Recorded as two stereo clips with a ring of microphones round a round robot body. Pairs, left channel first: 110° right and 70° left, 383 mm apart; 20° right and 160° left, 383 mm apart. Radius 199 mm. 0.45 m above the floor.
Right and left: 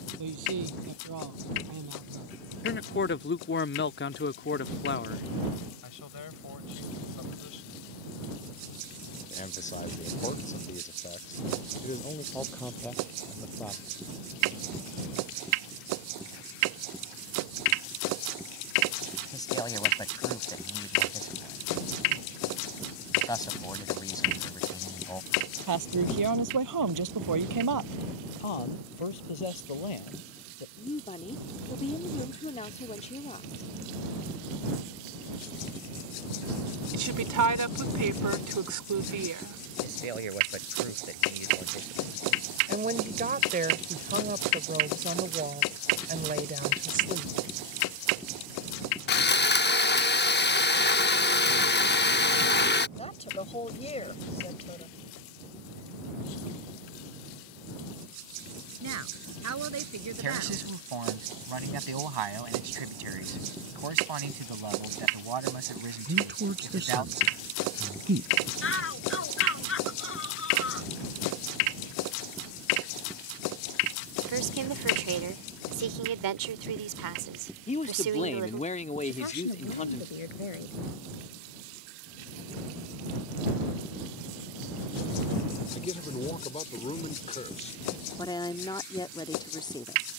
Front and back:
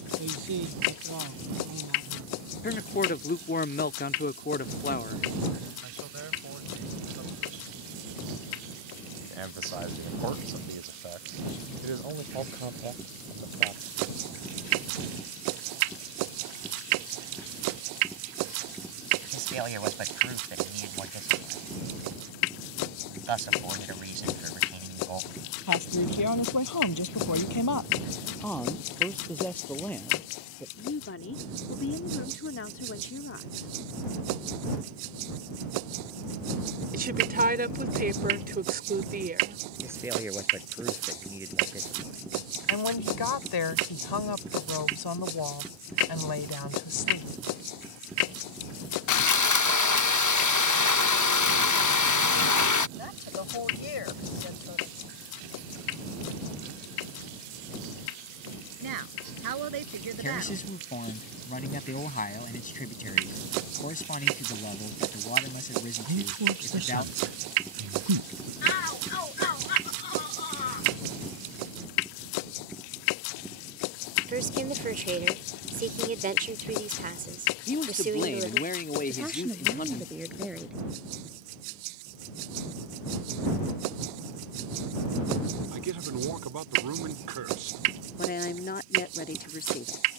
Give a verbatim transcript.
So you see, after all, I am outnumbered. Turn a quart of lukewarm milk onto a quart of flour. I shall therefore take suppositions. To emphasize the importance of these effects, it is only called compact in the product. His failure was but proof that he needed more discipline. Thus afforded a reason for retaining the bolt. Passed through here on his way home just before you came up. Tom, of course, possessed the land, but you, Bunny, will be in the room to announce her when she arrives. It should be tied up with paper to exclude the air. His failure was but proof that he needed more discipline. And when he got there, he hung up the robes on the wall and lay down to sleep. That took a whole year, said Tony. Now, how will they figure the battle? Terraces were formed, running up the Ohio and its tributaries, corresponding to the level that the water must have risen to towards the south. Ow! Ow! Ow! Ow! First came the fur trader, seeking adventure through these passes. He was to blame in wearing away his youth in hunting. I get up and walk about the room and curse. But I am not yet ready to receive it.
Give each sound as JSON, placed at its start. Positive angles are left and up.
{"t": 0.2, "sound": "a man speaking", "azimuth_deg": 110}
{"t": 2.6, "sound": "a man speaking", "azimuth_deg": -70}
{"t": 5.8, "sound": "a man speaking", "azimuth_deg": -150}
{"t": 9.3, "sound": "a man speaking", "azimuth_deg": 175}
{"t": 12.3, "sound": "a man speaking", "azimuth_deg": 160}
{"t": 19.3, "sound": "a man speaking", "azimuth_deg": 165}
{"t": 25.7, "sound": "a woman speaking", "azimuth_deg": 25}
{"t": 28.4, "sound": "a man speaking", "azimuth_deg": -110}
{"t": 30.8, "sound": "a woman speaking", "azimuth_deg": -50}
{"t": 36.9, "sound": "a woman speaking", "azimuth_deg": 95}
{"t": 39.8, "sound": "a man speaking", "azimuth_deg": 75}
{"t": 42.7, "sound": "a woman speaking", "azimuth_deg": 0}
{"t": 49.1, "sound": "sawing", "azimuth_deg": -55}
{"t": 53.0, "sound": "a woman speaking", "azimuth_deg": -40}
{"t": 58.8, "sound": "a woman speaking", "azimuth_deg": 120}
{"t": 60.2, "sound": "a man speaking", "azimuth_deg": 50}
{"t": 66.0, "sound": "a woman speaking", "azimuth_deg": 130}
{"t": 68.6, "sound": "a shout", "azimuth_deg": -55}
{"t": 74.3, "sound": "a woman speaking", "azimuth_deg": 90}
{"t": 77.7, "sound": "a man speaking", "azimuth_deg": -60}
{"t": 79.1, "sound": "a woman speaking", "azimuth_deg": -115}
{"t": 85.7, "sound": "a man speaking", "azimuth_deg": 175}
{"t": 88.2, "sound": "a woman speaking", "azimuth_deg": -50}